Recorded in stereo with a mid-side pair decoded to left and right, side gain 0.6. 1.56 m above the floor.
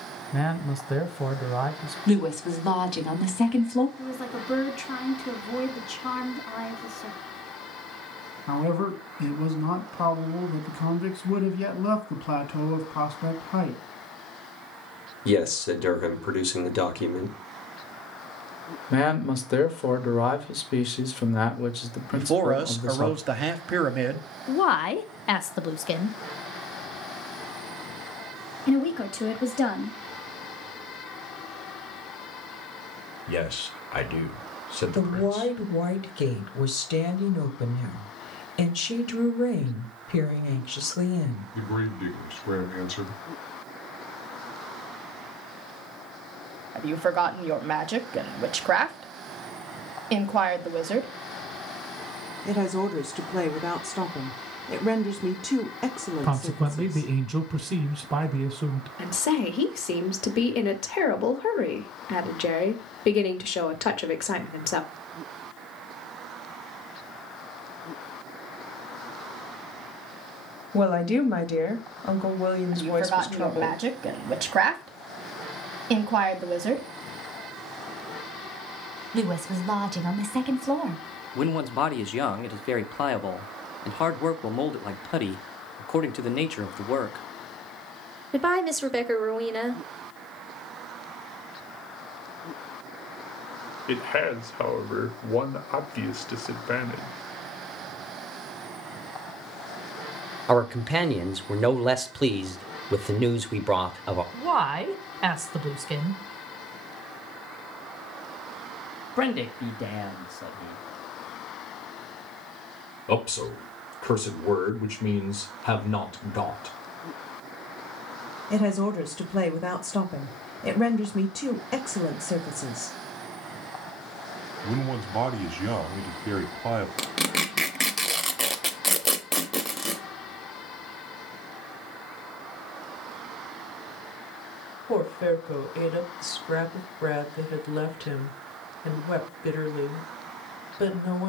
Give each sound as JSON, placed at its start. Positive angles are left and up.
{"t": 0.3, "sound": "a man speaking", "azimuth_deg": -15, "distance_m": 0.8}
{"t": 2.1, "sound": "a woman speaking", "azimuth_deg": 50, "distance_m": 1.0}
{"t": 4.0, "sound": "a woman speaking", "azimuth_deg": 55, "distance_m": 1.2}
{"t": 8.5, "sound": "a man speaking", "azimuth_deg": 65, "distance_m": 1.4}
{"t": 15.2, "sound": "a man speaking", "azimuth_deg": 65, "distance_m": 1.0}
{"t": 18.9, "sound": "a man speaking", "azimuth_deg": 55, "distance_m": 0.8}
{"t": 22.1, "sound": "a man speaking", "azimuth_deg": -50, "distance_m": 0.6}
{"t": 24.5, "sound": "a woman speaking", "azimuth_deg": 60, "distance_m": 0.5}
{"t": 28.7, "sound": "a woman speaking", "azimuth_deg": 55, "distance_m": 1.0}
{"t": 33.3, "sound": "a man speaking", "azimuth_deg": 70, "distance_m": 1.0}
{"t": 35.0, "sound": "a woman speaking", "azimuth_deg": 65, "distance_m": 1.2}
{"t": 41.5, "sound": "a man speaking", "azimuth_deg": 60, "distance_m": 1.2}
{"t": 46.8, "sound": "a woman speaking", "azimuth_deg": -55, "distance_m": 0.6}
{"t": 52.5, "sound": "a woman speaking", "azimuth_deg": 10, "distance_m": 0.6}
{"t": 56.2, "sound": "a man speaking", "azimuth_deg": -35, "distance_m": 0.8}
{"t": 59.0, "sound": "a woman speaking", "azimuth_deg": 65, "distance_m": 0.9}
{"t": 70.7, "sound": "a woman speaking", "azimuth_deg": 55, "distance_m": 1.0}
{"t": 72.7, "sound": "a woman speaking", "azimuth_deg": -60, "distance_m": 0.6}
{"t": 79.1, "sound": "a woman speaking", "azimuth_deg": -25, "distance_m": 0.9}
{"t": 81.3, "sound": "a man speaking", "azimuth_deg": 55, "distance_m": 0.6}
{"t": 88.3, "sound": "a woman speaking", "azimuth_deg": -15, "distance_m": 0.7}
{"t": 93.9, "sound": "a man speaking", "azimuth_deg": 60, "distance_m": 0.9}
{"t": 100.5, "sound": "a man speaking", "azimuth_deg": -15, "distance_m": 0.7}
{"t": 104.3, "sound": "a woman speaking", "azimuth_deg": -35, "distance_m": 0.8}
{"t": 109.2, "sound": "a man speaking", "azimuth_deg": 60, "distance_m": 1.0}
{"t": 113.1, "sound": "a man speaking", "azimuth_deg": 70, "distance_m": 1.0}
{"t": 118.5, "sound": "a woman speaking", "azimuth_deg": 35, "distance_m": 0.7}
{"t": 124.6, "sound": "a man speaking", "azimuth_deg": -45, "distance_m": 0.6}
{"t": 127.0, "sound": "tearing paper", "azimuth_deg": 0, "distance_m": 0.7}
{"t": 134.9, "sound": "a woman speaking", "azimuth_deg": 65, "distance_m": 1.2}